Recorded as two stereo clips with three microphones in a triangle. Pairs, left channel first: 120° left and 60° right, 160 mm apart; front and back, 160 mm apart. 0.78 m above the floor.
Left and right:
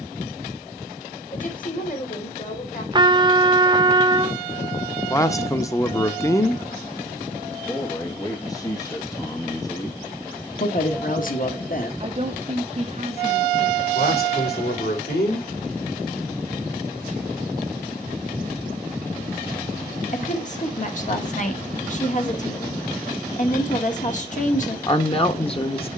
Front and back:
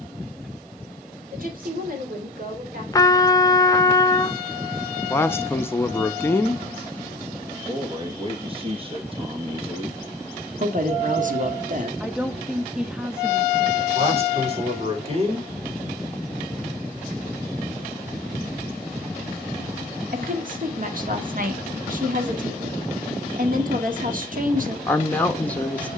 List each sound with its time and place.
1.3 s a woman speaking: 155° left, 3 m
2.9 s a trumpet: 40° right, 0.5 m
5.1 s a man speaking: 60° left, 0.6 m
7.7 s a man speaking: 170° left, 1.0 m
10.6 s a man speaking: 150° left, 1.2 m
12.0 s a woman speaking: 95° right, 1.1 m
13.9 s a man speaking: 130° left, 3 m
20.1 s a woman speaking: 155° left, 1.6 m
24.9 s a woman speaking: 75° left, 0.8 m